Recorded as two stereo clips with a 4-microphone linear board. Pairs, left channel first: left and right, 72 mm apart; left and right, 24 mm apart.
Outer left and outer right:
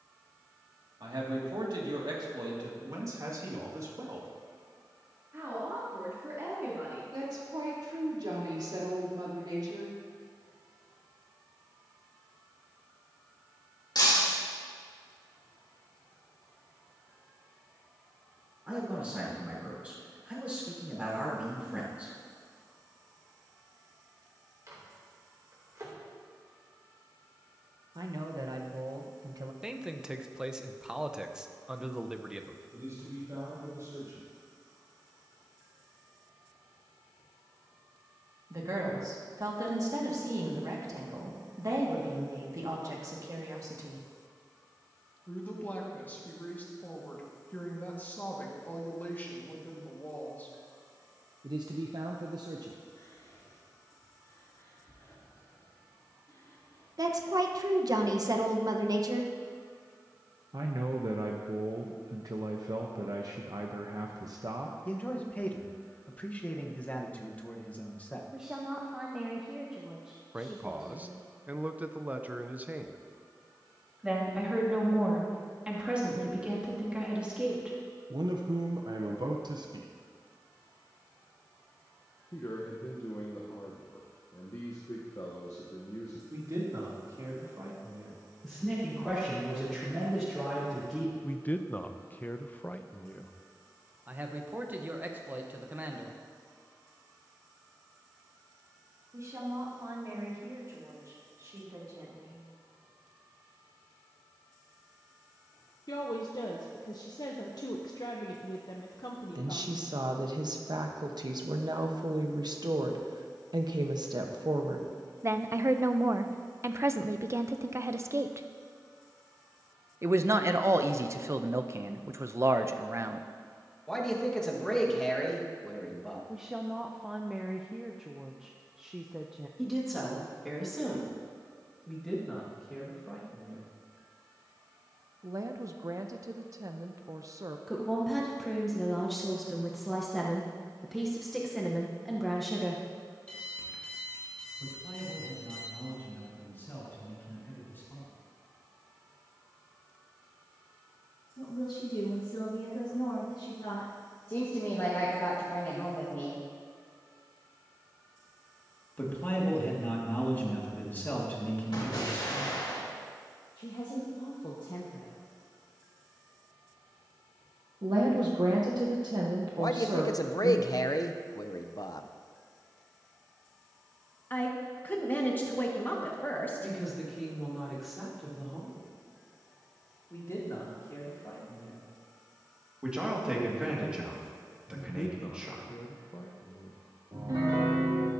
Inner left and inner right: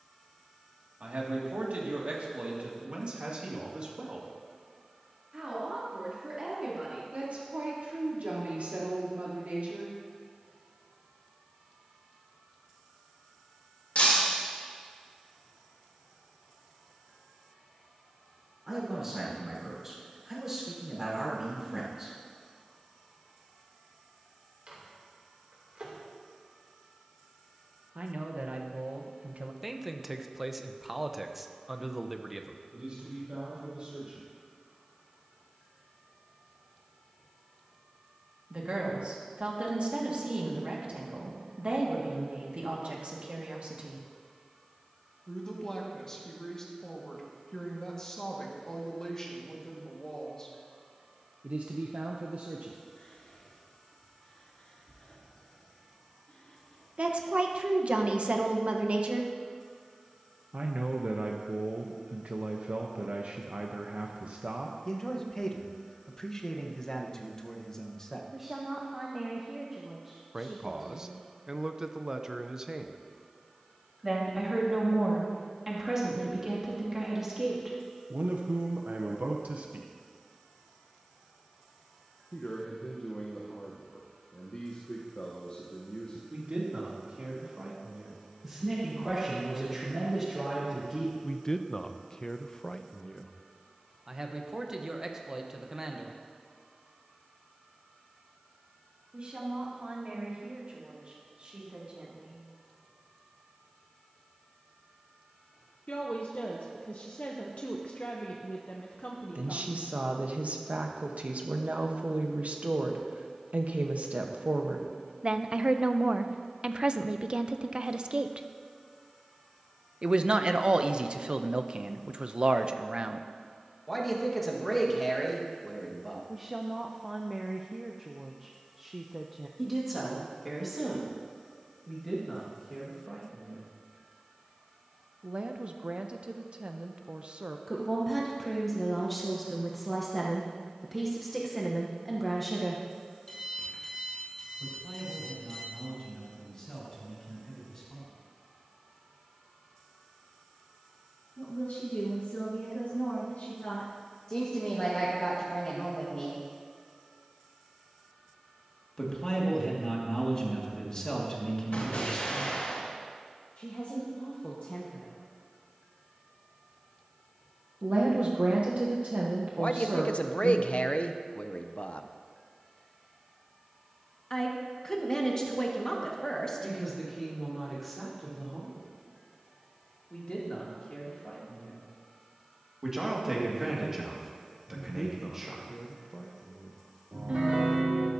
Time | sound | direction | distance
1.0 | a man speaking | 85° right | 2 m
2.8 | a man speaking | 50° right (ahead or behind) | 2 m
5.3 | a woman speaking | 40° right (ahead or behind) | 3 m
7.1 | a woman speaking | 75° right (ahead or behind) | 3 m
13.9 | breaking glass | 75° left (ahead or behind) | 3.5 m
18.7 | a man speaking | 20° right (ahead or behind) | 4.5 m
24.7 | a microwave | 45° right (ahead or behind) | 2.5 m
27.9 | a man speaking | 65° right (ahead or behind) | 1.1 m
29.6 | a man speaking | 10° right (ahead or behind) | 0.8 m
32.7 | a man speaking | 45° right (ahead or behind) | 5 m
38.5 | a woman speaking | 55° right (ahead or behind) | 1.9 m
45.3 | a woman speaking | 25° left (ahead or behind) | 1.8 m
51.4 | a man speaking | 70° right (ahead or behind) | 0.7 m
53.0 | whispering | 50° left (ahead or behind) | 3 m
57.0 | a woman speaking | 60° right (ahead or behind) | 1.1 m
60.5 | a man speaking | 60° right (ahead or behind) | 0.8 m
64.8 | a man speaking | 25° left (ahead or behind) | 1.1 m
68.3 | a woman speaking | 10° right (ahead or behind) | 1.0 m
70.3 | a man speaking | 25° right (ahead or behind) | 0.6 m
74.0 | a woman speaking | 15° right (ahead or behind) | 2.5 m
78.1 | a man speaking | 80° right | 0.7 m
82.3 | a man speaking | 45° left (ahead or behind) | 1.0 m
86.3 | a man speaking | 50° right (ahead or behind) | 3 m
88.4 | a man speaking | 5° right (ahead or behind) | 3.5 m
91.2 | a man speaking | 25° left (ahead or behind) | 0.6 m
94.1 | a man speaking | 25° right (ahead or behind) | 1.0 m
99.1 | a woman speaking | 50° right (ahead or behind) | 2.5 m
105.9 | a woman speaking | 65° left (ahead or behind) | 0.8 m
109.3 | a woman speaking | 75° right (ahead or behind) | 1.1 m
115.2 | a woman speaking | 40° right (ahead or behind) | 0.6 m
120.0 | a man speaking | 40° right (ahead or behind) | 0.6 m
123.9 | a man speaking | 5° left (ahead or behind) | 1.6 m
126.3 | a woman speaking | 10° right (ahead or behind) | 0.6 m
129.6 | a woman speaking | centre (ahead or behind) | 2 m
131.9 | a man speaking | 5° left (ahead or behind) | 1.8 m
135.2 | a woman speaking | 45° right (ahead or behind) | 0.6 m
137.7 | a woman speaking | centre (ahead or behind) | 1.0 m
143.3 | an alarm clock | 15° left (ahead or behind) | 3 m
144.6 | a man speaking | 30° left (ahead or behind) | 4 m
151.4 | a woman speaking | 80° left | 1.3 m
154.3 | a woman speaking | 35° left (ahead or behind) | 1.7 m
159.0 | a man speaking | 30° left (ahead or behind) | 2 m
161.7 | an explosion | 70° left (ahead or behind) | 1.9 m
163.6 | a woman speaking | 80° left | 1.3 m
167.8 | a woman speaking | 70° right (ahead or behind) | 0.9 m
169.6 | a man speaking | 60° left (ahead or behind) | 0.6 m
174.3 | a woman speaking | 25° left (ahead or behind) | 1.7 m
176.6 | a woman speaking | centre (ahead or behind) | 3.5 m
180.1 | a man speaking | 45° left (ahead or behind) | 2.5 m
182.8 | a man speaking | 15° right (ahead or behind) | 2.0 m
184.7 | a man speaking | 50° left (ahead or behind) | 1.1 m
187.1 | a piano | 65° right (ahead or behind) | 1.8 m